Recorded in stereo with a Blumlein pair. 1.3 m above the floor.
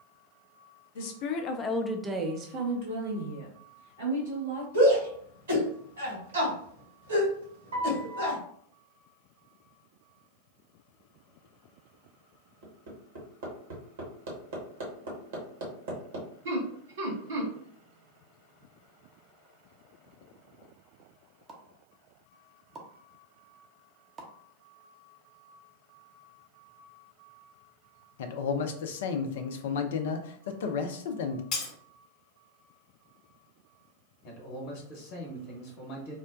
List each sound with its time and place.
0.9 s a woman speaking: 50° left, 0.9 m; by 4.6 s 80° right, 2.0 m
4.7 s a shout: 65° right, 2 m
7.7 s a piano: 65° right, 2 m
12.6 s hammering: 60° right, 1.3 m
16.4 s laughter: 60° right, 1.7 m
21.5 s a pop: 25° right, 0.7 m
28.2 s a man speaking: 60° left, 0.5 m
31.5 s breaking glass: 35° left, 1.3 m
34.2 s a man speaking: 40° left, 1.1 m